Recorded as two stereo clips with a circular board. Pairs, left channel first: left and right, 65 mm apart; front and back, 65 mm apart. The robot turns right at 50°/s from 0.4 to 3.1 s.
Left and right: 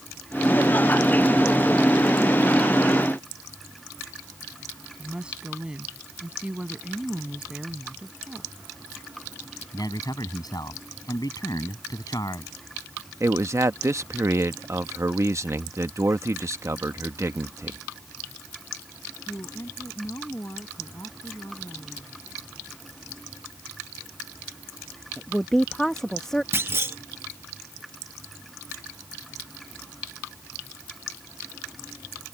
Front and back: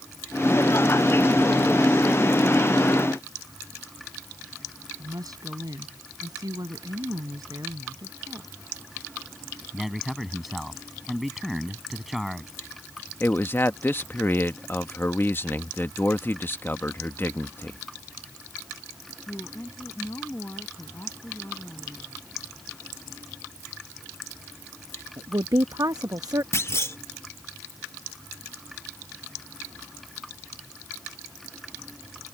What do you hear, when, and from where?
5.0 s a woman speaking: 165° right
9.7 s a man speaking: 90° left
13.2 s a man speaking: 50° right
19.3 s a woman speaking: 45° left
25.2 s a woman speaking: 170° left
26.5 s a clunk: 40° right